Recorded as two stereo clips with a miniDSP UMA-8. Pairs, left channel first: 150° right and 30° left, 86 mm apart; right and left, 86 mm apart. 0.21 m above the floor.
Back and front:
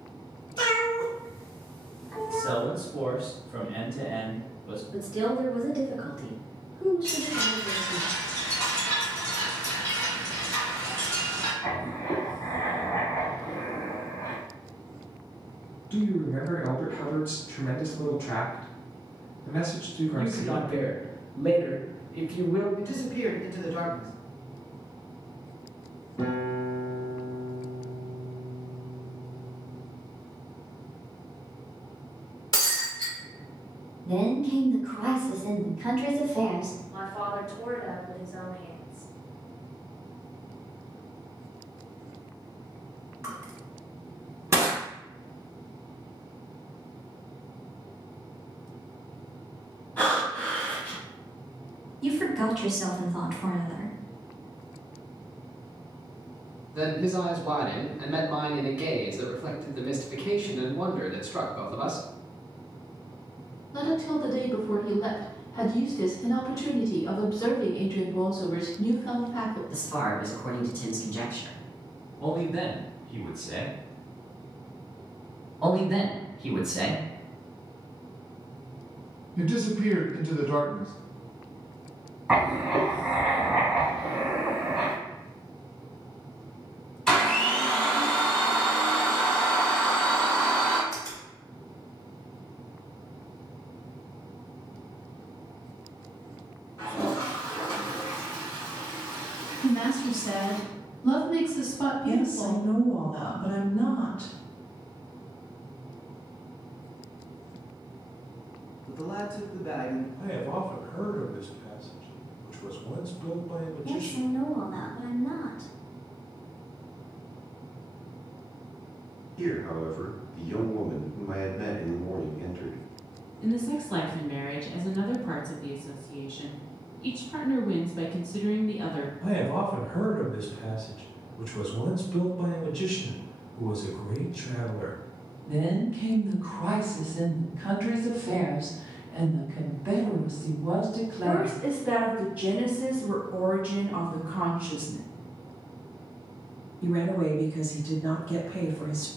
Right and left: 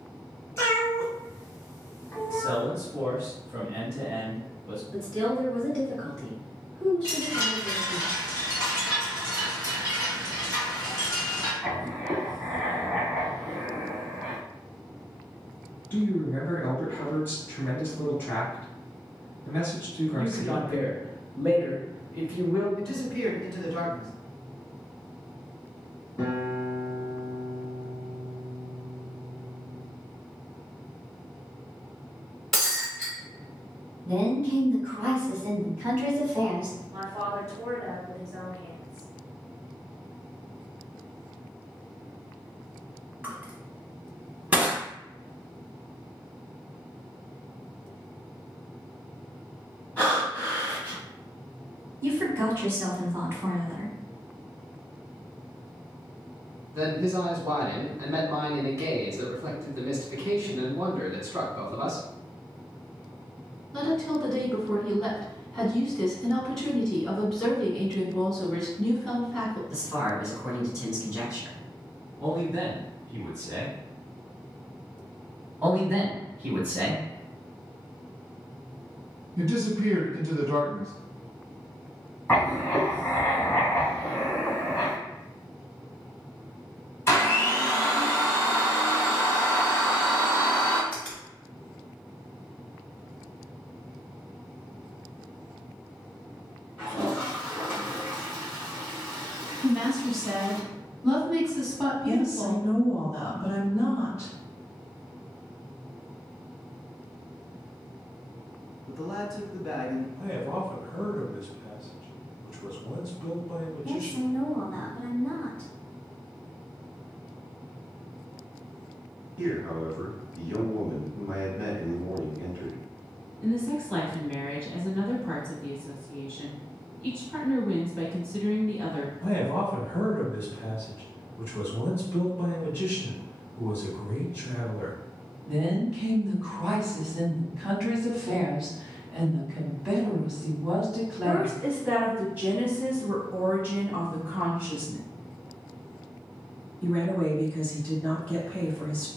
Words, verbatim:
Selwyn's force from end to end was... But still there was a difficulty. Whom should I have? Do you remember Albert Hubbard's tremendous little tract? The message to Garcia... You could not bear it. Later, if you will, it disappeared into the darkness. Then came the crisis in the country's affairs. My father tore it up with his own hands. You forgot yourself and thought for another. Then his eyes widened and met mine in a gaze that reflected the mystification and wonder that struck both of us. Not until the day before he left had Eustace an opportunity of observing Adrian Bolsover's newfound faculty. The spar was according to Tim's conjecture. Only then, he would say. Only then, he would say. It disappeared into the darkness. The master said, love makes the spot beautiful. Yes, I know all that, but I'm not. But the lad took the bag and... I have often heard of this passage, which was once built by a magician. Yes, I know all that, but I'm not. Here, however, the young woman whom I had met in the morning entered. In the sex life in marriage, as in other parts of the association, each partner wins by considering the other. I have often heard of this passage, which was once built by a magician who was a great traveler. Then came the crisis in the country's affairs, and the Confederacy was declared. First is that of the genesis or origin of the consciousness. He ran away because he did not get paid for his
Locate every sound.
0.6 s a cat meowing: 145° right, 1.0 m; by 2.6 s 30° right, 0.7 m
2.3 s a man speaking: 80° left, 1.0 m
4.9 s a woman speaking: 15° right, 1.1 m
7.0 s a chime: 105° right, 1.5 m
11.6 s writing: straight behind, 0.9 m
15.9 s a man speaking: 125° right, 1.2 m
20.2 s a man speaking: 70° left, 1.5 m
22.8 s a man speaking: 170° right, 1.8 m
26.2 s a guitar: 115° right, 1.8 m
32.5 s breaking glass: 175° right, 1.1 m
34.0 s a woman speaking: 80° left, 1.6 m
36.9 s a woman speaking: 100° left, 1.6 m
43.2 s crushing: 35° left, 0.5 m
50.0 s breathing: 125° right, 1.2 m
52.0 s a woman speaking: 110° left, 1.1 m
56.7 s a man speaking: 85° left, 1.3 m
63.7 s a woman speaking: 170° right, 1.6 m
69.7 s a man speaking: 105° right, 1.9 m
72.2 s a man speaking: 110° left, 1.8 m
75.6 s a man speaking: 105° left, 1.0 m
79.4 s a man speaking: 95° left, 1.2 m
82.3 s writing: 45° right, 1.2 m
87.1 s a blender: 80° right, 1.0 m
90.9 s a finger snap: 160° right, 1.6 m
96.8 s a toilet flushing: 165° right, 1.9 m
99.6 s a woman speaking: 175° right, 1.3 m
102.0 s a woman speaking: 95° right, 1.8 m
108.9 s a man speaking: straight behind, 1.1 m
110.2 s a man speaking: 160° left, 1.6 m
113.8 s a woman speaking: 145° right, 1.7 m
119.4 s a man speaking: 140° left, 1.5 m
123.4 s a woman speaking: 135° right, 1.3 m
129.2 s a man speaking: 80° right, 1.0 m
135.5 s a woman speaking: 20° left, 1.1 m
141.2 s a woman speaking: 65° left, 1.0 m
146.8 s a woman speaking: 140° right, 1.2 m